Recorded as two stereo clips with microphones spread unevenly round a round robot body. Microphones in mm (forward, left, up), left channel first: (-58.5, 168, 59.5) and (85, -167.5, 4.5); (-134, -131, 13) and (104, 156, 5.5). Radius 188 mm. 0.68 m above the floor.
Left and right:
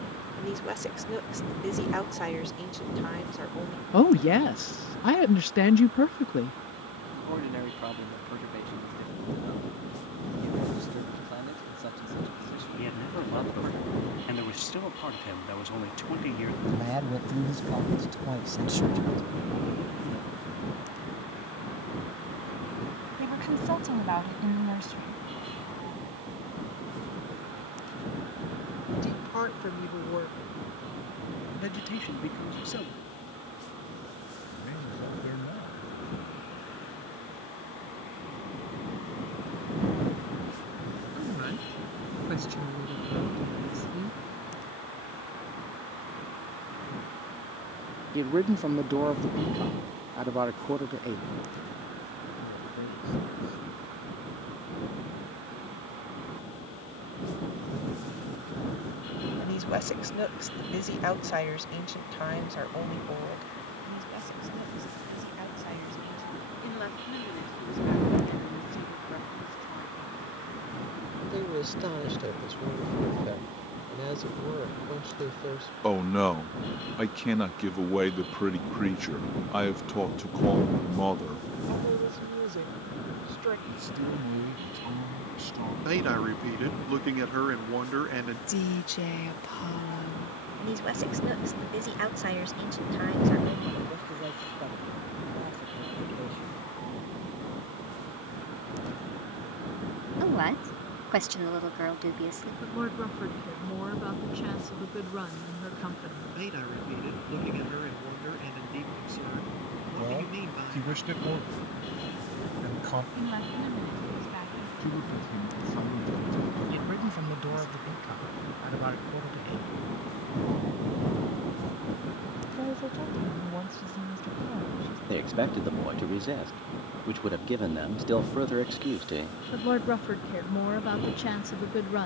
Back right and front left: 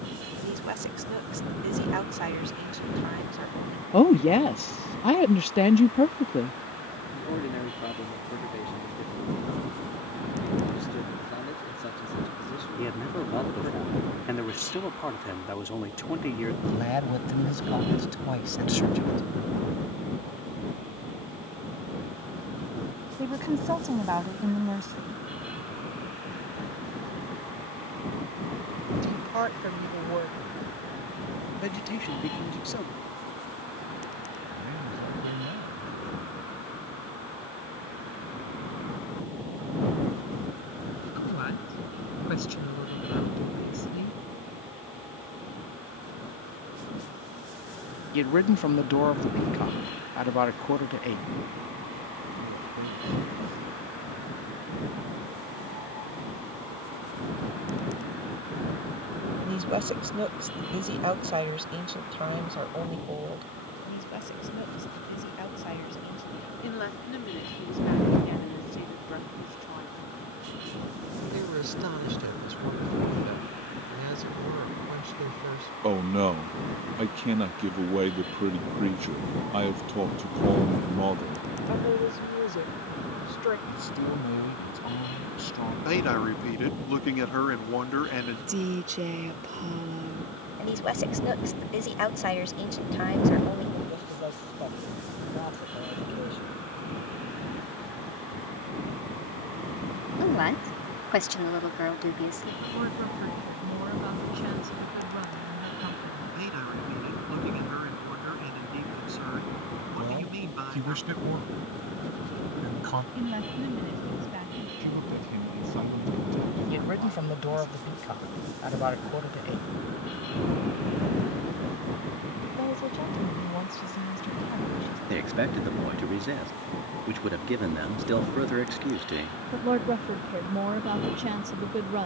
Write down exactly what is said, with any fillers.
In these Wessex nooks, the busy outsider's ancient times are only Oh, yes. I understand you perfectly. The ordinary problem of cultivation is difficult enough. He understood the planet in such and such a He position. had never loved before, and there was still a part of him that was only twenty years. The lad went through his gauntlet twice in search of it. They were consulting about it in the nursery. Depart from evil work. Vegetation becomes silver. Where is all their knowledge? All right, questioned Lord Everard dubiously. He had ridden from the door of the Peacock at about a quarter to eight. You are very serious. In these Wessex nooks, the busy outsider's ancient times are only old. In these Wessex nooks, the busy outsider's ancient times. In less than a minute he was back again in a state of breathless triumph. They were astonished at this wonderful effect, and as it were quenched their thirst. Oh no, I cannot give away the pretty creature I have taught to call me mother. And there was music. Strict, still moody, tall, strong. Eight, I repeated, looking at her in wonder and in D J Apollo. In these Wessex nooks, the busy outsider's ancient times are only just as I suspected. Classic incantation. A what? Questioned the little girl dubiously. Lord Rufford cared more about the chance of a good run than her company. Eight, I repeated, looking at her in wonder and in deep concern. What well, do you mean by... He wished it more... and com- In less than a minute he was back again. She looked at him in silent contempt. He had ridden from the door of the Peacock at about a quarter to eight. There was a gentleman who once was Master Carrick, she said. They expected the boy to resist, which would have given them still further excuse to... But Lord Rufford cared more about the chance of a good run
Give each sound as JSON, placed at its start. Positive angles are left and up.
{"t": 0.4, "sound": "a woman speaking", "azimuth_deg": 20}
{"t": 3.9, "sound": "a woman speaking", "azimuth_deg": 165}
{"t": 7.1, "sound": "a man speaking", "azimuth_deg": -70}
{"t": 12.8, "sound": "a man speaking", "azimuth_deg": 150}
{"t": 16.6, "sound": "a man speaking", "azimuth_deg": -145}
{"t": 23.2, "sound": "a woman speaking", "azimuth_deg": -30}
{"t": 29.0, "sound": "a woman speaking", "azimuth_deg": 60}
{"t": 31.6, "sound": "a man speaking", "azimuth_deg": 170}
{"t": 34.5, "sound": "a man speaking", "azimuth_deg": 85}
{"t": 41.1, "sound": "a woman speaking", "azimuth_deg": -130}
{"t": 48.1, "sound": "a man speaking", "azimuth_deg": -140}
{"t": 52.4, "sound": "a man speaking", "azimuth_deg": 85}
{"t": 59.4, "sound": "a woman speaking", "azimuth_deg": 125}
{"t": 63.8, "sound": "a woman speaking", "azimuth_deg": -100}
{"t": 66.6, "sound": "a woman speaking", "azimuth_deg": 175}
{"t": 71.2, "sound": "a woman speaking", "azimuth_deg": 10}
{"t": 75.8, "sound": "a man speaking", "azimuth_deg": 0}
{"t": 81.7, "sound": "a woman speaking", "azimuth_deg": -105}
{"t": 83.7, "sound": "a man speaking", "azimuth_deg": -105}
{"t": 85.8, "sound": "a man speaking", "azimuth_deg": -95}
{"t": 88.5, "sound": "a woman speaking", "azimuth_deg": 110}
{"t": 90.6, "sound": "a woman speaking", "azimuth_deg": -125}
{"t": 93.9, "sound": "a man speaking", "azimuth_deg": -135}
{"t": 100.2, "sound": "a woman speaking", "azimuth_deg": -90}
{"t": 102.6, "sound": "a woman speaking", "azimuth_deg": 20}
{"t": 106.3, "sound": "a man speaking", "azimuth_deg": 0}
{"t": 110.0, "sound": "a man speaking", "azimuth_deg": 0}
{"t": 113.2, "sound": "a woman speaking", "azimuth_deg": -20}
{"t": 114.8, "sound": "a man speaking", "azimuth_deg": 60}
{"t": 116.7, "sound": "a man speaking", "azimuth_deg": -120}
{"t": 122.5, "sound": "a woman speaking", "azimuth_deg": -150}
{"t": 125.1, "sound": "a man speaking", "azimuth_deg": 0}
{"t": 129.5, "sound": "a woman speaking", "azimuth_deg": 90}